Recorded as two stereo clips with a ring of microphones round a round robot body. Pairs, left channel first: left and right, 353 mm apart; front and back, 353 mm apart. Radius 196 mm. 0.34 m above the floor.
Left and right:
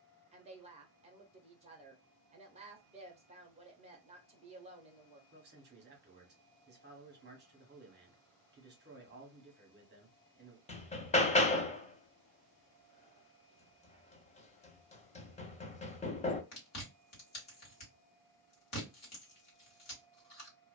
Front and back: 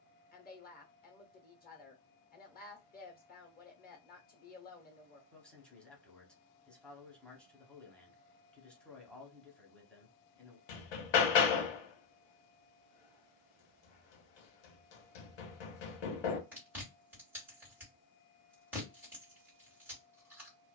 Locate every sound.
0.3 s a woman speaking: 35° right, 1.0 m
5.3 s a man speaking: 85° right, 1.0 m
10.7 s hammering: 15° left, 0.6 m
16.5 s chewing: 100° left, 1.8 m